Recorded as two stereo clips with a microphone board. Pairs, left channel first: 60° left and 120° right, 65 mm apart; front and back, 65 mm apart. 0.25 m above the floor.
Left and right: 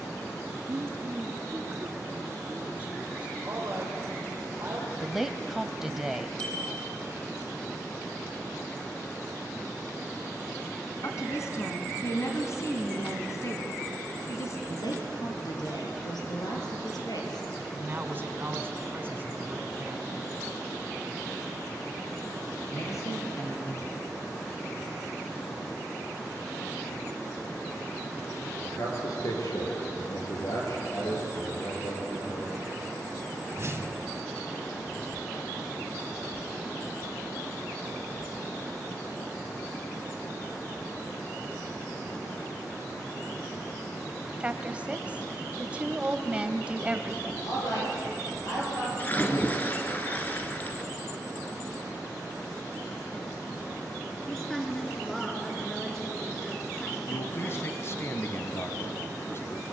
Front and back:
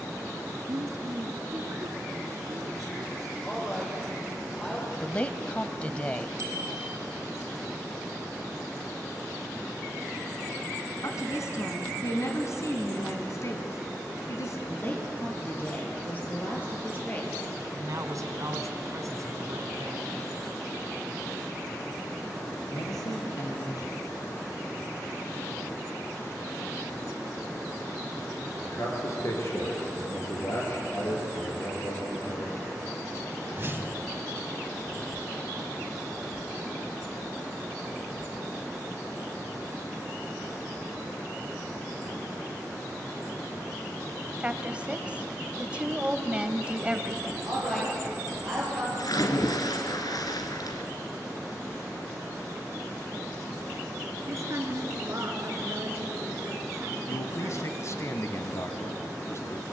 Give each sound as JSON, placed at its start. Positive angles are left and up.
{"t": 0.7, "sound": "a woman speaking", "azimuth_deg": -165, "distance_m": 2.0}
{"t": 3.4, "sound": "a woman speaking", "azimuth_deg": -65, "distance_m": 7.0}
{"t": 5.0, "sound": "a woman speaking", "azimuth_deg": -45, "distance_m": 1.1}
{"t": 6.4, "sound": "a bicycle bell", "azimuth_deg": 130, "distance_m": 6.0}
{"t": 11.0, "sound": "a woman speaking", "azimuth_deg": 30, "distance_m": 2.5}
{"t": 14.7, "sound": "a woman speaking", "azimuth_deg": 60, "distance_m": 5.0}
{"t": 17.7, "sound": "a man speaking", "azimuth_deg": -170, "distance_m": 2.5}
{"t": 22.6, "sound": "a man speaking", "azimuth_deg": 15, "distance_m": 6.0}
{"t": 28.6, "sound": "a man speaking", "azimuth_deg": 35, "distance_m": 5.5}
{"t": 33.5, "sound": "a whoosh", "azimuth_deg": -145, "distance_m": 1.2}
{"t": 44.4, "sound": "a woman speaking", "azimuth_deg": -145, "distance_m": 1.5}
{"t": 47.4, "sound": "a woman speaking", "azimuth_deg": 80, "distance_m": 7.5}
{"t": 49.0, "sound": "a splash", "azimuth_deg": -5, "distance_m": 2.0}
{"t": 54.2, "sound": "a woman speaking", "azimuth_deg": 140, "distance_m": 4.0}
{"t": 57.1, "sound": "a man speaking", "azimuth_deg": 20, "distance_m": 1.6}